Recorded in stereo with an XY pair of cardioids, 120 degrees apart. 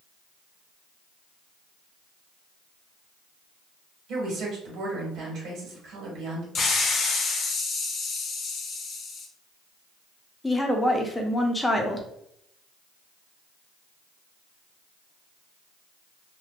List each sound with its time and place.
4.1 s a woman speaking: 60° right, 1.8 m
6.5 s a hiss: 45° left, 0.6 m
10.4 s a woman speaking: 10° left, 0.6 m